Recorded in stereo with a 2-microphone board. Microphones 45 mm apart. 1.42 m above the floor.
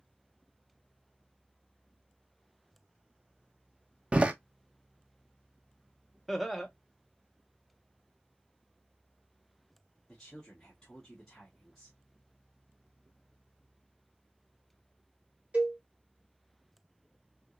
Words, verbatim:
The children have told you the tidings.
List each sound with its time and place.
4.1 s a door slam: 25° right (ahead or behind), 0.5 m
6.3 s laughter: centre (ahead or behind), 0.9 m
10.1 s a woman speaking: 15° left (ahead or behind), 1.0 m
15.5 s a cowbell: 30° right (ahead or behind), 2 m